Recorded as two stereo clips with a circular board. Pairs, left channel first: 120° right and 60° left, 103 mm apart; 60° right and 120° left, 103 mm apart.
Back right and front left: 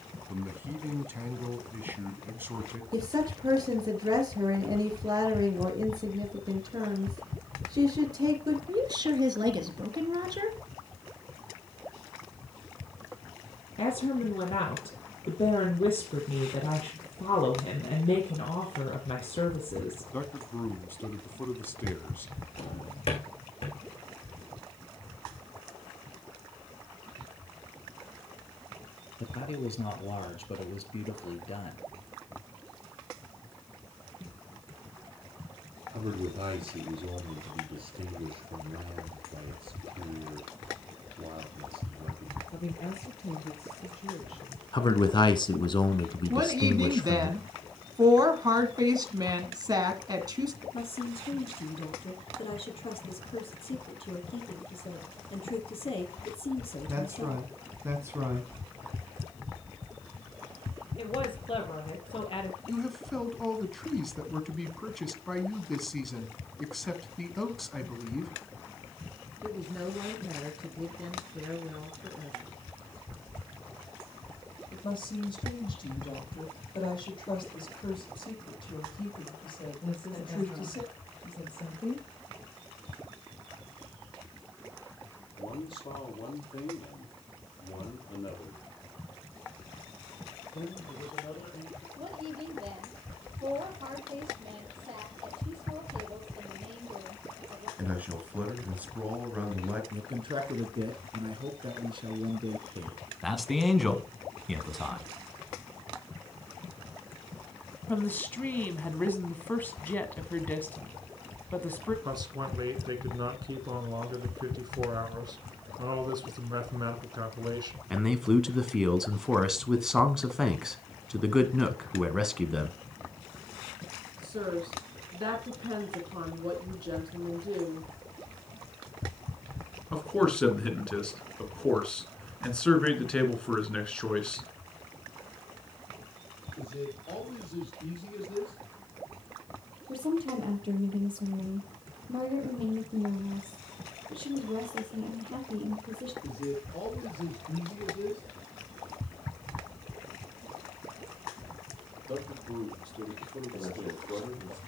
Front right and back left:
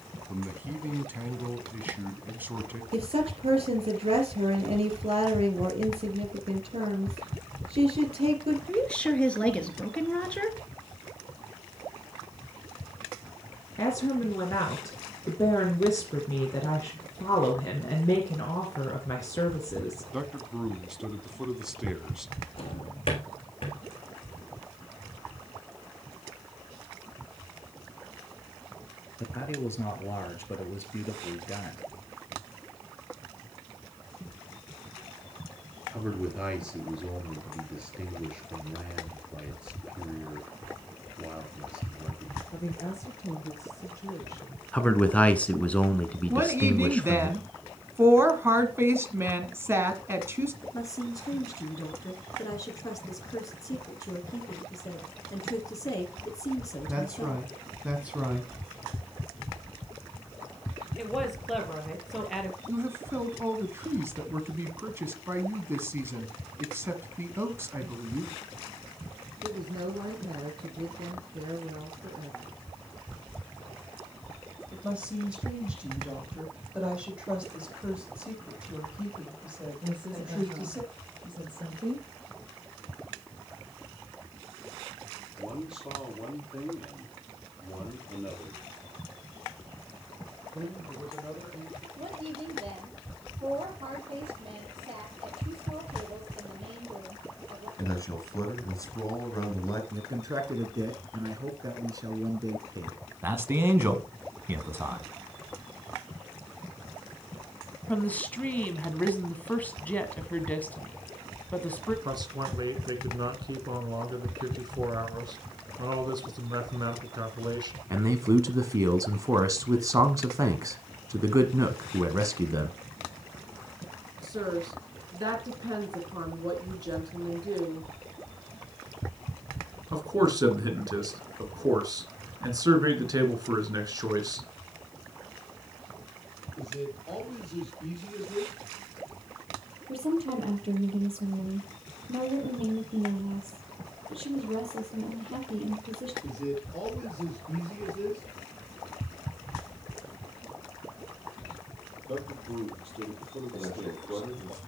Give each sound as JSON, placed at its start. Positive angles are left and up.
{"t": 0.3, "sound": "a man speaking", "azimuth_deg": 80, "distance_m": 1.3}
{"t": 2.9, "sound": "a woman speaking", "azimuth_deg": 110, "distance_m": 3.5}
{"t": 8.7, "sound": "a woman speaking", "azimuth_deg": 20, "distance_m": 2.0}
{"t": 13.8, "sound": "a woman speaking", "azimuth_deg": -115, "distance_m": 2.0}
{"t": 20.1, "sound": "a man speaking", "azimuth_deg": -160, "distance_m": 1.1}
{"t": 22.6, "sound": "a drawer", "azimuth_deg": -95, "distance_m": 3.0}
{"t": 29.2, "sound": "a man speaking", "azimuth_deg": -125, "distance_m": 2.5}
{"t": 35.9, "sound": "a man speaking", "azimuth_deg": 40, "distance_m": 3.5}
{"t": 42.5, "sound": "a woman speaking", "azimuth_deg": -120, "distance_m": 4.5}
{"t": 44.7, "sound": "a man speaking", "azimuth_deg": -130, "distance_m": 1.6}
{"t": 46.3, "sound": "a woman speaking", "azimuth_deg": 70, "distance_m": 1.8}
{"t": 50.6, "sound": "a woman speaking", "azimuth_deg": -110, "distance_m": 2.5}
{"t": 56.9, "sound": "a man speaking", "azimuth_deg": 60, "distance_m": 1.8}
{"t": 61.0, "sound": "a woman speaking", "azimuth_deg": -150, "distance_m": 3.0}
{"t": 62.7, "sound": "a man speaking", "azimuth_deg": 155, "distance_m": 1.5}
{"t": 69.4, "sound": "a woman speaking", "azimuth_deg": 145, "distance_m": 1.7}
{"t": 74.7, "sound": "a woman speaking", "azimuth_deg": -160, "distance_m": 7.0}
{"t": 79.8, "sound": "a woman speaking", "azimuth_deg": 165, "distance_m": 5.0}
{"t": 85.4, "sound": "a man speaking", "azimuth_deg": -160, "distance_m": 6.5}
{"t": 90.5, "sound": "a man speaking", "azimuth_deg": -155, "distance_m": 6.5}
{"t": 92.0, "sound": "a woman speaking", "azimuth_deg": 95, "distance_m": 5.5}
{"t": 97.8, "sound": "a man speaking", "azimuth_deg": -10, "distance_m": 2.5}
{"t": 99.9, "sound": "a man speaking", "azimuth_deg": 75, "distance_m": 2.0}
{"t": 103.2, "sound": "a man speaking", "azimuth_deg": 150, "distance_m": 1.5}
{"t": 107.9, "sound": "a woman speaking", "azimuth_deg": -95, "distance_m": 1.4}
{"t": 112.0, "sound": "a man speaking", "azimuth_deg": 90, "distance_m": 1.8}
{"t": 117.9, "sound": "a man speaking", "azimuth_deg": 140, "distance_m": 1.3}
{"t": 124.2, "sound": "a woman speaking", "azimuth_deg": 85, "distance_m": 2.5}
{"t": 129.9, "sound": "a man speaking", "azimuth_deg": 160, "distance_m": 2.0}
{"t": 136.6, "sound": "a man speaking", "azimuth_deg": -145, "distance_m": 4.5}
{"t": 139.9, "sound": "a woman speaking", "azimuth_deg": 95, "distance_m": 4.5}
{"t": 146.2, "sound": "a man speaking", "azimuth_deg": -145, "distance_m": 4.0}
{"t": 152.1, "sound": "a man speaking", "azimuth_deg": 100, "distance_m": 5.5}
{"t": 153.5, "sound": "a man speaking", "azimuth_deg": -175, "distance_m": 6.0}